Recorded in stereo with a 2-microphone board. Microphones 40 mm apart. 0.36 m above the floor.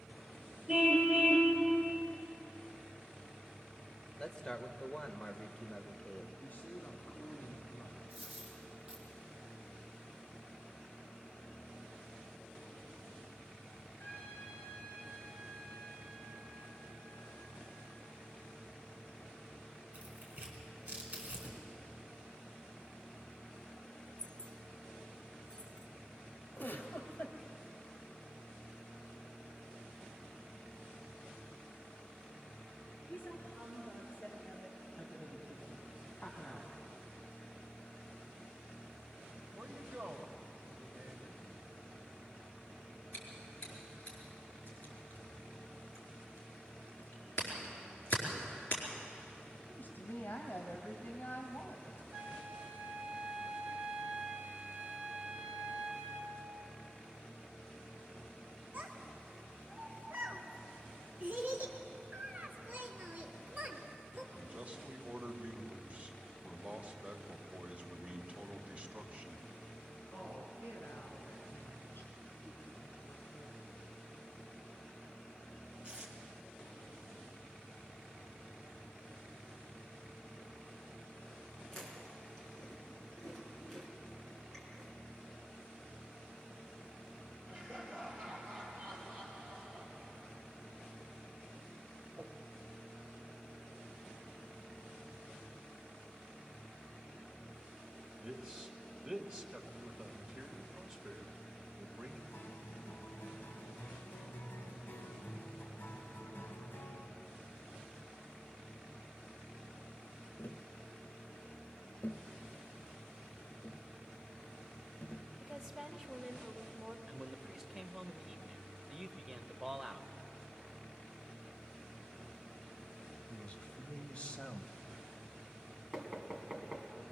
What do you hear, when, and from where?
0.7 s a car horn: 20° right (ahead or behind), 5 m
4.2 s a man speaking: 20° left (ahead or behind), 0.9 m
6.4 s a man speaking: 45° left (ahead or behind), 3 m
8.1 s a dropped coin: 20° right (ahead or behind), 5 m
14.0 s a trumpet: 50° left (ahead or behind), 5.5 m
19.9 s tearing paper: 40° right (ahead or behind), 5 m
24.2 s keys jangling: 20° left (ahead or behind), 1.2 m
26.6 s a giggle: 55° left (ahead or behind), 1.8 m
33.1 s a woman speaking: 40° left (ahead or behind), 5.5 m
35.0 s a man speaking: 20° left (ahead or behind), 3 m
39.5 s a man speaking: 40° right (ahead or behind), 1.8 m
43.1 s chewing: 40° left (ahead or behind), 4.5 m
49.6 s a woman speaking: 55° left (ahead or behind), 2 m
52.1 s a flute: 35° right (ahead or behind), 3.5 m
58.7 s a child speaking: 40° right (ahead or behind), 3.5 m
64.3 s a man speaking: 40° right (ahead or behind), 1.8 m
70.1 s a woman speaking: 65° left (ahead or behind), 4.5 m
75.8 s tape being pulled: 25° right (ahead or behind), 2.5 m
81.7 s chewing: 5° left (ahead or behind), 5 m
87.5 s laughter: 25° right (ahead or behind), 10 m
92.2 s a whoosh: 35° right (ahead or behind), 0.8 m
98.2 s a man speaking: 25° right (ahead or behind), 1.5 m
102.3 s a guitar: 70° left (ahead or behind), 1.2 m
110.4 s tapping: 65° left (ahead or behind), 0.9 m
115.4 s a woman speaking: 10° right (ahead or behind), 1.2 m
117.1 s a man speaking: 10° right (ahead or behind), 1.0 m
123.3 s a man speaking: 30° left (ahead or behind), 1.4 m
125.9 s knocking: 10° right (ahead or behind), 2 m